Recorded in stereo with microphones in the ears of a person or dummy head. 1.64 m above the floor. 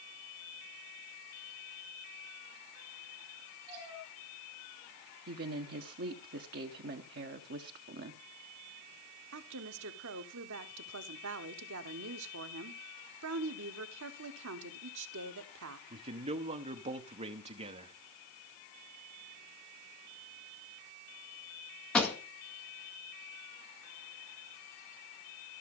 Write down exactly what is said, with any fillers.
Even in his sleep, this gave him an air of wistfulness. After Mister Crow flew back to Pleasant Valley to gather news for him, Brownie Beaver carefully counted each day that passed. We can no longer both reign together.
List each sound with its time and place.
3.7 s a cat meowing: 25° right (ahead or behind), 4.5 m
5.3 s a woman speaking: 45° right (ahead or behind), 0.7 m
9.3 s a woman speaking: 75° right (ahead or behind), 1.0 m
15.9 s a man speaking: 35° right (ahead or behind), 0.8 m
21.9 s a pop: centre (ahead or behind), 1.7 m